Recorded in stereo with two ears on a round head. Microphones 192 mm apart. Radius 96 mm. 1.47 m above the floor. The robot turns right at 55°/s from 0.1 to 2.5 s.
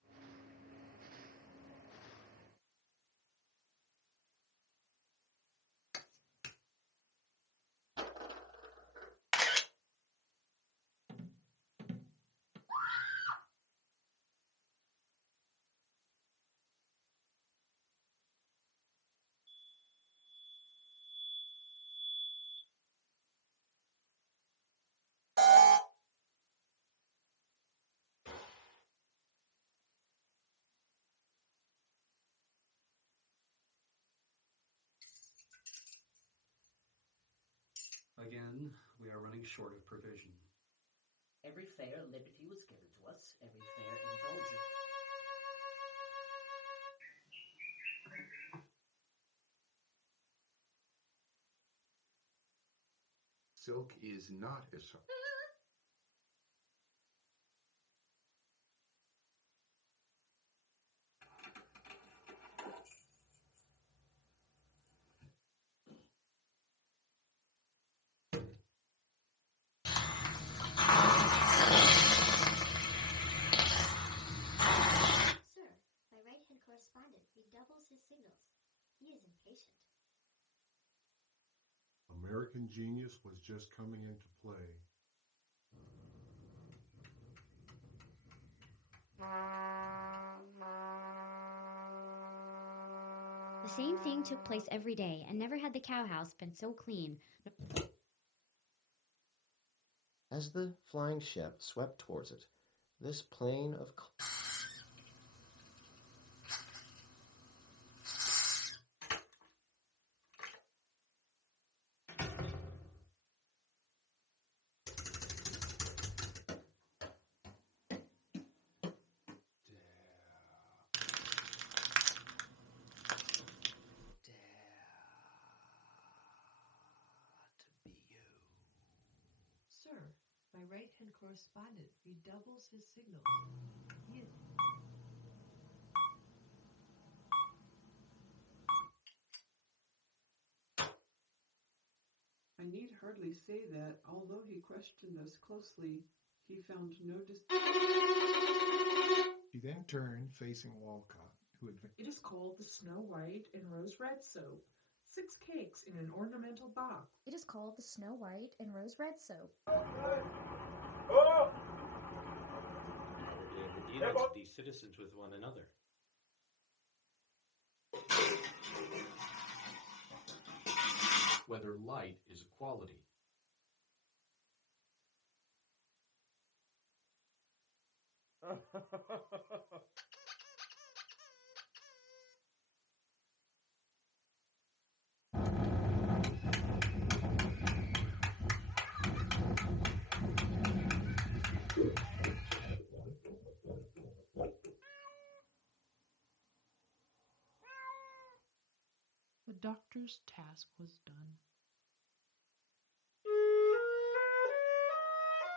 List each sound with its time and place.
5.9 s a clap: 50° left (ahead or behind), 1.5 m
8.0 s a dropped coin: 20° right (ahead or behind), 1.7 m
9.3 s a camera shutter: centre (ahead or behind), 1.0 m
11.1 s a rattle: 30° right (ahead or behind), 0.6 m
12.7 s a scream: 20° right (ahead or behind), 1.6 m
19.5 s an explosion: 5° left (ahead or behind), 0.9 m
25.4 s an alarm: 50° right (ahead or behind), 1.1 m
28.2 s a gunshot: 40° left (ahead or behind), 4 m
35.0 s keys jangling: 25° left (ahead or behind), 4 m
38.2 s a man speaking: 60° right (ahead or behind), 1.6 m
41.4 s a man speaking: 25° left (ahead or behind), 3 m
43.6 s a violin: 35° left (ahead or behind), 3 m
47.0 s a bird: centre (ahead or behind), 0.9 m
53.6 s a man speaking: 70° right (ahead or behind), 1.1 m
55.1 s singing: 50° right (ahead or behind), 1.1 m
61.2 s keys jangling: 45° left (ahead or behind), 4 m
65.9 s a whoosh: 55° left (ahead or behind), 2.5 m
68.3 s a thud: 45° right (ahead or behind), 1.4 m
69.8 s a hiss: 20° left (ahead or behind), 0.8 m
75.4 s a woman speaking: 55° left (ahead or behind), 3.5 m
82.1 s a man speaking: 70° right (ahead or behind), 0.7 m
85.7 s a bell: 40° left (ahead or behind), 3 m
89.2 s a trumpet: 40° right (ahead or behind), 1.2 m
93.6 s a woman speaking: 35° left (ahead or behind), 0.5 m
97.6 s scissors: 30° left (ahead or behind), 1.7 m
100.3 s a man speaking: 20° left (ahead or behind), 0.7 m
104.2 s a hiss: 20° left (ahead or behind), 4 m
109.0 s crushing: 50° left (ahead or behind), 4 m
112.1 s a door slam: 10° left (ahead or behind), 1.2 m
114.9 s typing on a keyboard: 20° left (ahead or behind), 3 m
116.5 s running footsteps: 50° left (ahead or behind), 3 m; by 119.4 s 10° left (ahead or behind), 1.5 m
119.6 s whispering: 25° left (ahead or behind), 2.5 m
120.9 s crumpling: 65° right (ahead or behind), 0.7 m
124.2 s whispering: 40° left (ahead or behind), 1.0 m
129.7 s a woman speaking: 40° left (ahead or behind), 2 m
133.2 s a camera shutter: 65° left (ahead or behind), 1.0 m
139.1 s a gunshot: 40° left (ahead or behind), 2.5 m
142.6 s a woman speaking: 55° right (ahead or behind), 1.4 m
147.5 s a violin: 55° left (ahead or behind), 2 m
149.5 s a man speaking: 35° left (ahead or behind), 0.8 m
152.0 s a woman speaking: 50° left (ahead or behind), 3 m
157.3 s a woman speaking: 15° right (ahead or behind), 0.6 m
159.7 s a shout: 10° left (ahead or behind), 1.4 m
163.3 s a man speaking: 35° left (ahead or behind), 1.3 m
167.9 s dishes clattering: 35° left (ahead or behind), 1.2 m
171.5 s a man speaking: 25° left (ahead or behind), 1.8 m
178.4 s laughter: 10° right (ahead or behind), 0.8 m
180.0 s a squeak: 45° left (ahead or behind), 0.6 m
185.3 s a bell: 5° left (ahead or behind), 2 m
191.8 s scissors: 75° left (ahead or behind), 0.9 m
194.8 s a cat meowing: 10° right (ahead or behind), 0.9 m
199.5 s a woman speaking: 85° right, 0.5 m
203.2 s a flute: 35° left (ahead or behind), 1.4 m